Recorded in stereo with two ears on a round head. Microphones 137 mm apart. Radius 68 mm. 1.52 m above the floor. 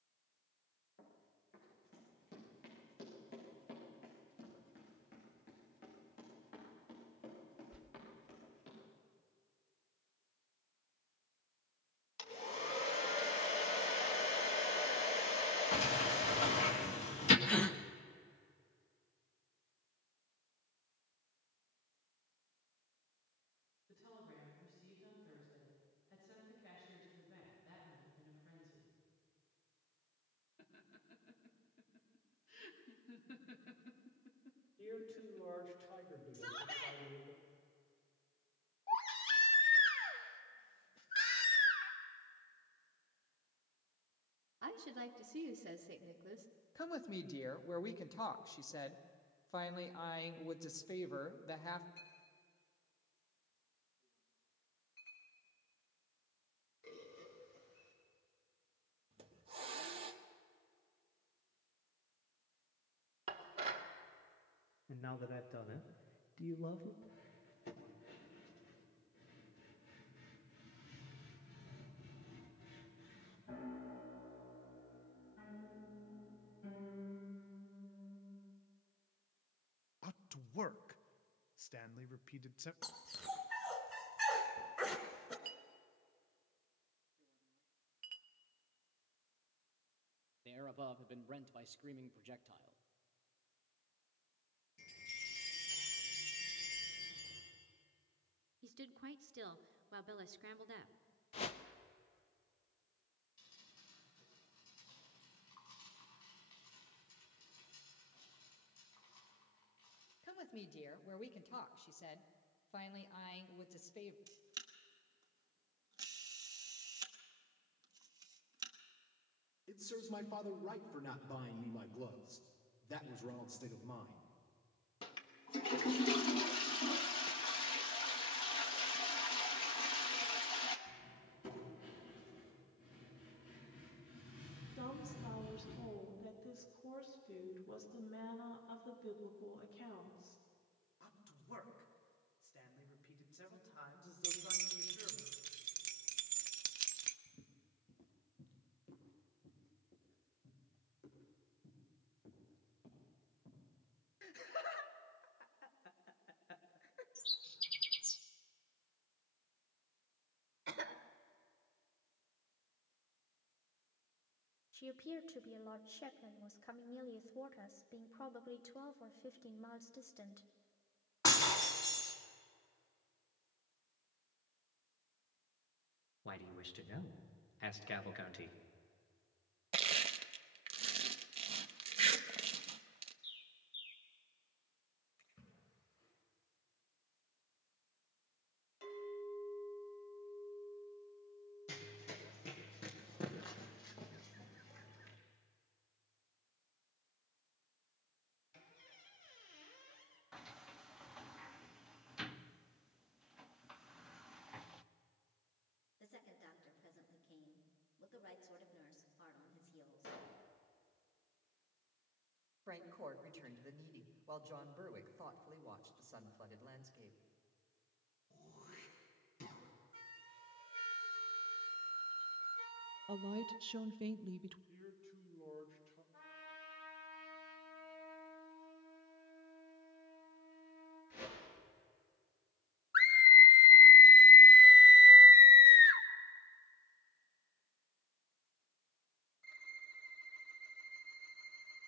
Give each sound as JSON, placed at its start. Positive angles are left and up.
{"t": 1.0, "sound": "running footsteps", "side_deg": 80, "distance_m": 8.0}
{"t": 7.7, "sound": "a whoosh", "side_deg": -5, "distance_m": 0.7}
{"t": 12.2, "sound": "a hair dryer", "side_deg": 45, "distance_m": 2.5}
{"t": 15.7, "sound": "a sliding door", "side_deg": 45, "distance_m": 1.6}
{"t": 17.5, "sound": "a gasp", "side_deg": 10, "distance_m": 0.9}
{"t": 23.9, "sound": "a woman speaking", "side_deg": 75, "distance_m": 8.0}
{"t": 30.6, "sound": "laughter", "side_deg": 55, "distance_m": 3.0}
{"t": 34.8, "sound": "a man speaking", "side_deg": 45, "distance_m": 7.0}
{"t": 36.3, "sound": "a shout", "side_deg": 30, "distance_m": 3.5}
{"t": 38.9, "sound": "a baby crying", "side_deg": 35, "distance_m": 1.4}
{"t": 44.6, "sound": "a woman speaking", "side_deg": -60, "distance_m": 1.0}
{"t": 46.8, "sound": "a woman speaking", "side_deg": 25, "distance_m": 1.1}
{"t": 52.0, "sound": "a clink", "side_deg": 85, "distance_m": 5.5}
{"t": 56.8, "sound": "a bird", "side_deg": 65, "distance_m": 5.0}
{"t": 59.1, "sound": "a hiss", "side_deg": -40, "distance_m": 1.2}
{"t": 63.3, "sound": "dishes clattering", "side_deg": -40, "distance_m": 1.7}
{"t": 64.9, "sound": "a man speaking", "side_deg": 60, "distance_m": 1.0}
{"t": 67.0, "sound": "cutlery clinking", "side_deg": 75, "distance_m": 3.0}
{"t": 73.5, "sound": "a piano", "side_deg": 65, "distance_m": 4.5}
{"t": 80.0, "sound": "a man speaking", "side_deg": 55, "distance_m": 0.5}
{"t": 82.8, "sound": "a dog barking", "side_deg": 5, "distance_m": 2.5}
{"t": 85.5, "sound": "a clink", "side_deg": -50, "distance_m": 0.6}
{"t": 90.5, "sound": "a man speaking", "side_deg": -45, "distance_m": 0.6}
{"t": 94.8, "sound": "a chime", "side_deg": 75, "distance_m": 7.5}
{"t": 98.6, "sound": "a woman speaking", "side_deg": -75, "distance_m": 0.8}
{"t": 101.3, "sound": "a whoosh", "side_deg": 40, "distance_m": 0.9}
{"t": 103.4, "sound": "dripping", "side_deg": 30, "distance_m": 7.0}
{"t": 110.2, "sound": "a woman speaking", "side_deg": 40, "distance_m": 1.1}
{"t": 114.3, "sound": "a camera shutter", "side_deg": -25, "distance_m": 1.1}
{"t": 119.7, "sound": "a man speaking", "side_deg": 25, "distance_m": 3.0}
{"t": 125.0, "sound": "a toilet flushing", "side_deg": 35, "distance_m": 1.2}
{"t": 130.9, "sound": "cutlery clinking", "side_deg": 60, "distance_m": 9.5}
{"t": 134.8, "sound": "a woman speaking", "side_deg": 75, "distance_m": 3.5}
{"t": 141.0, "sound": "a man speaking", "side_deg": 85, "distance_m": 3.5}
{"t": 144.2, "sound": "keys jangling", "side_deg": -55, "distance_m": 0.6}
{"t": 147.3, "sound": "footsteps", "side_deg": 40, "distance_m": 1.9}
{"t": 154.2, "sound": "laughter", "side_deg": 70, "distance_m": 1.5}
{"t": 157.2, "sound": "a bird", "side_deg": 10, "distance_m": 0.6}
{"t": 160.7, "sound": "a cough", "side_deg": -70, "distance_m": 1.1}
{"t": 164.7, "sound": "a woman speaking", "side_deg": 20, "distance_m": 1.3}
{"t": 171.2, "sound": "breaking glass", "side_deg": 25, "distance_m": 2.0}
{"t": 176.2, "sound": "a man speaking", "side_deg": 85, "distance_m": 1.7}
{"t": 179.7, "sound": "crushing", "side_deg": -40, "distance_m": 0.7}
{"t": 183.2, "sound": "a bird", "side_deg": 30, "distance_m": 1.5}
{"t": 185.2, "sound": "a splash", "side_deg": 30, "distance_m": 9.5}
{"t": 188.8, "sound": "a clink", "side_deg": 65, "distance_m": 6.0}
{"t": 191.7, "sound": "running footsteps", "side_deg": 45, "distance_m": 3.5}
{"t": 198.5, "sound": "a squeak", "side_deg": 55, "distance_m": 2.0}
{"t": 200.3, "sound": "a sliding door", "side_deg": -5, "distance_m": 0.6}
{"t": 206.0, "sound": "a woman speaking", "side_deg": 80, "distance_m": 4.0}
{"t": 210.0, "sound": "a pop", "side_deg": 85, "distance_m": 2.5}
{"t": 212.7, "sound": "a woman speaking", "side_deg": -20, "distance_m": 2.0}
{"t": 218.3, "sound": "throat clearing", "side_deg": 55, "distance_m": 5.0}
{"t": 219.9, "sound": "a flute", "side_deg": -35, "distance_m": 1.2}
{"t": 223.1, "sound": "a woman speaking", "side_deg": -35, "distance_m": 0.6}
{"t": 224.7, "sound": "a man speaking", "side_deg": 45, "distance_m": 3.0}
{"t": 226.1, "sound": "a trumpet", "side_deg": 80, "distance_m": 9.5}
{"t": 231.1, "sound": "a whoosh", "side_deg": 60, "distance_m": 6.5}
{"t": 232.9, "sound": "a scream", "side_deg": 65, "distance_m": 1.3}
{"t": 239.4, "sound": "a violin", "side_deg": 5, "distance_m": 1.1}